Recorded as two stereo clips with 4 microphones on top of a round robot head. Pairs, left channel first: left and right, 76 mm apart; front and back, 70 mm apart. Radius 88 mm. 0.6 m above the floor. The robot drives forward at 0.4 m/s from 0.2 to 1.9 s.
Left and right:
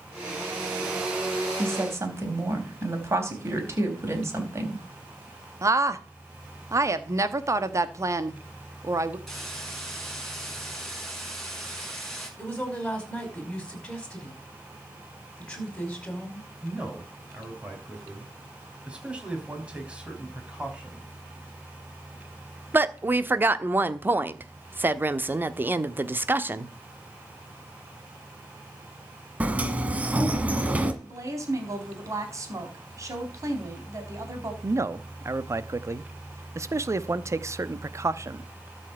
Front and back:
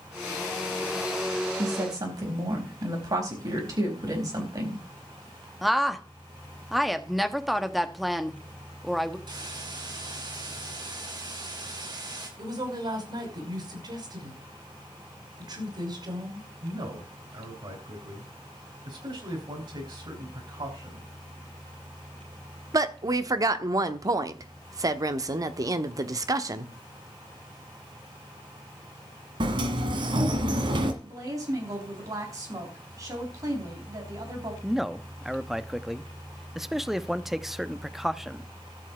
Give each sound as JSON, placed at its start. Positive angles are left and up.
{"t": 1.6, "sound": "a woman speaking", "azimuth_deg": -140, "distance_m": 4.5}
{"t": 5.6, "sound": "a woman speaking", "azimuth_deg": -90, "distance_m": 1.4}
{"t": 9.3, "sound": "a hiss", "azimuth_deg": 175, "distance_m": 8.5}
{"t": 12.4, "sound": "a woman speaking", "azimuth_deg": 170, "distance_m": 5.5}
{"t": 16.6, "sound": "a man speaking", "azimuth_deg": -165, "distance_m": 4.5}
{"t": 22.7, "sound": "a woman speaking", "azimuth_deg": -150, "distance_m": 1.2}
{"t": 29.4, "sound": "a sliding door", "azimuth_deg": -160, "distance_m": 1.6}
{"t": 31.0, "sound": "a woman speaking", "azimuth_deg": -135, "distance_m": 4.0}
{"t": 34.6, "sound": "a man speaking", "azimuth_deg": -100, "distance_m": 0.9}